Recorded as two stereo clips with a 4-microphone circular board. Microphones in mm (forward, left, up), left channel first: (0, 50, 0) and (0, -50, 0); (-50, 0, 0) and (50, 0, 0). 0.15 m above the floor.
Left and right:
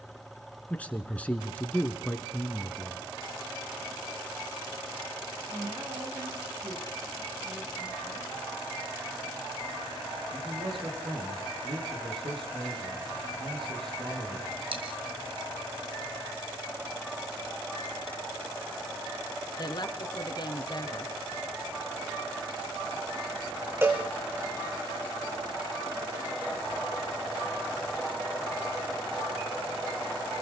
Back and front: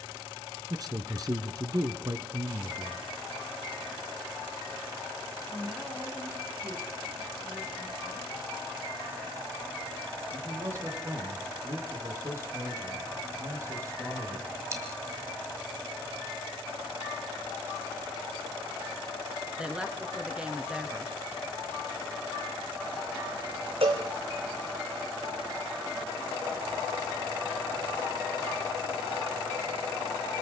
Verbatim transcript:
which they proceeded to do quite amiably. If he was her friend, treated her so strangely, and so squalidly. They left before the game was over.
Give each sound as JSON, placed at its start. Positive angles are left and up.
{"t": 0.7, "sound": "a man speaking", "azimuth_deg": 20, "distance_m": 1.9}
{"t": 5.5, "sound": "a woman speaking", "azimuth_deg": -75, "distance_m": 8.0}
{"t": 10.3, "sound": "a man speaking", "azimuth_deg": -60, "distance_m": 6.0}
{"t": 14.7, "sound": "a dropped coin", "azimuth_deg": -60, "distance_m": 2.5}
{"t": 19.6, "sound": "a woman speaking", "azimuth_deg": 80, "distance_m": 1.9}
{"t": 23.8, "sound": "a cowbell", "azimuth_deg": -20, "distance_m": 2.5}